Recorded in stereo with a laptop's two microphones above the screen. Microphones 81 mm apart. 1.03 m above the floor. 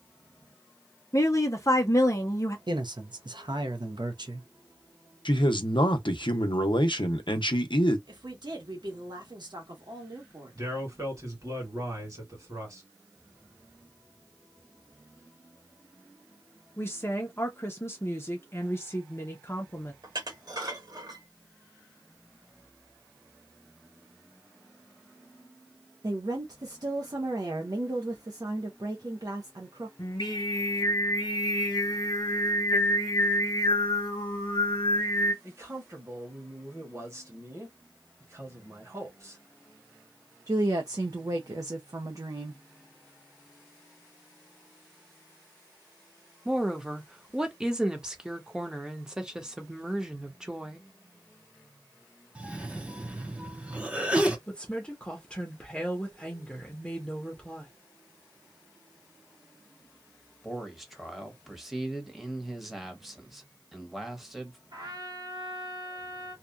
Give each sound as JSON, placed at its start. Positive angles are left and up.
{"t": 1.1, "sound": "a woman speaking", "side_deg": 40, "distance_m": 0.6}
{"t": 2.7, "sound": "a man speaking", "side_deg": -65, "distance_m": 0.7}
{"t": 5.2, "sound": "a man speaking", "side_deg": 80, "distance_m": 0.6}
{"t": 8.1, "sound": "a woman speaking", "side_deg": -65, "distance_m": 1.4}
{"t": 10.6, "sound": "a man speaking", "side_deg": -50, "distance_m": 1.5}
{"t": 16.8, "sound": "a woman speaking", "side_deg": 30, "distance_m": 0.6}
{"t": 20.0, "sound": "dishes clattering", "side_deg": -55, "distance_m": 1.2}
{"t": 26.0, "sound": "a woman speaking", "side_deg": -50, "distance_m": 0.7}
{"t": 30.0, "sound": "singing", "side_deg": 60, "distance_m": 1.0}
{"t": 35.4, "sound": "a man speaking", "side_deg": -35, "distance_m": 1.2}
{"t": 40.5, "sound": "a woman speaking", "side_deg": -50, "distance_m": 0.5}
{"t": 46.5, "sound": "a woman speaking", "side_deg": -10, "distance_m": 1.0}
{"t": 52.4, "sound": "a cough", "side_deg": -15, "distance_m": 0.7}
{"t": 54.5, "sound": "a woman speaking", "side_deg": 10, "distance_m": 0.8}
{"t": 60.4, "sound": "a man speaking", "side_deg": -5, "distance_m": 1.0}
{"t": 64.7, "sound": "a trumpet", "side_deg": -65, "distance_m": 1.3}